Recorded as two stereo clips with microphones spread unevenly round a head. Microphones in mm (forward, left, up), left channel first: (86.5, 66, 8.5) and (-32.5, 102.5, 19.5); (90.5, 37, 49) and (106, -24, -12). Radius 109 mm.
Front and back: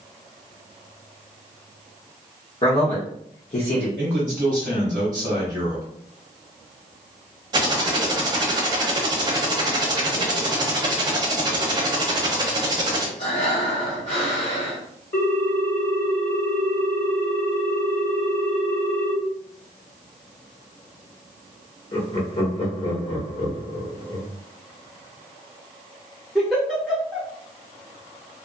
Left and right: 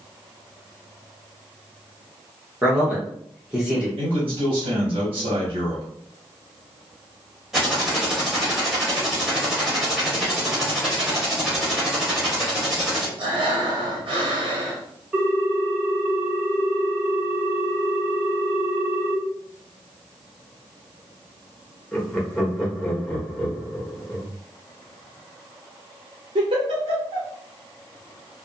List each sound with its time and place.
2.6 s a man speaking: 20° left, 1.0 m
4.0 s a man speaking: 105° right, 0.8 m
7.5 s typing on a keyboard: 135° left, 0.7 m
13.2 s breathing: 45° right, 1.1 m
15.1 s a ringtone: 20° left, 1.8 m
21.9 s laughter: 35° left, 1.3 m
26.4 s a giggle: 115° right, 0.8 m